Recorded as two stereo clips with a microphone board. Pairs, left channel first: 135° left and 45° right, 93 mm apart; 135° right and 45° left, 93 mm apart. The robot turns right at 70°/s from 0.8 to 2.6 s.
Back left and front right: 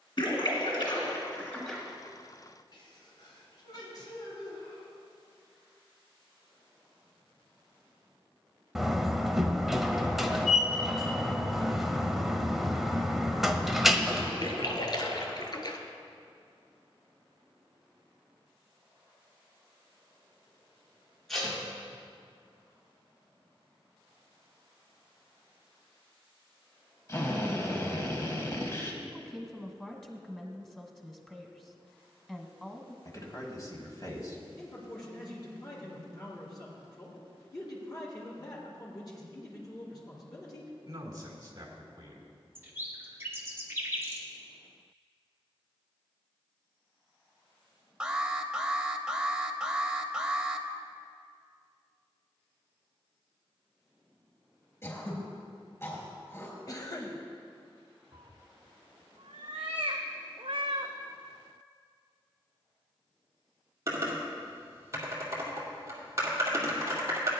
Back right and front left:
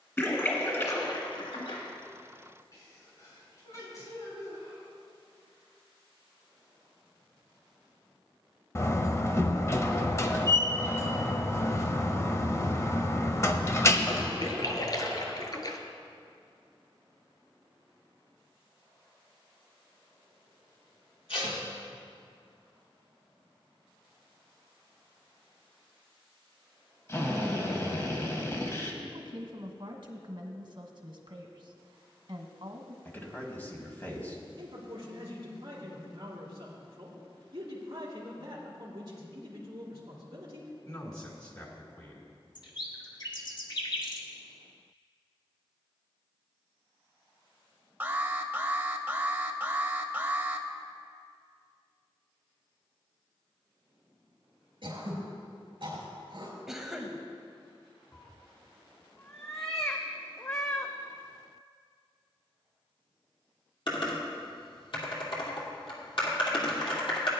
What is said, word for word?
People came from afar to recommend themselves to his prayers, and all who I could hardly see her face. In proportion as you deprive him of the power of self control, you deprive him of that upon which his individual responsibility. Nonsense, snapped the queen.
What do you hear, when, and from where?
0.2 s a splash: 155° left, 2.5 m; by 1.8 s 130° right, 2.5 m
2.7 s a sneeze: 175° left, 4 m
8.8 s a door slam: 130° right, 0.7 m
14.4 s a splash: 175° left, 1.0 m
21.3 s tape being pulled: 140° right, 3 m
27.1 s a drill: straight behind, 1.6 m
29.0 s a woman speaking: 50° left, 1.6 m
33.0 s a man speaking: 165° left, 2.0 m
34.6 s a man speaking: 90° left, 3 m
40.9 s a man speaking: 90° right, 3 m
42.5 s a bird: 110° right, 1.6 m
48.0 s an alarm: 15° left, 0.7 m
54.8 s throat clearing: 75° left, 4 m
56.7 s a cough: 130° left, 1.1 m
58.1 s a cat meowing: 80° right, 1.6 m
63.9 s typing on a keyboard: 105° right, 2.5 m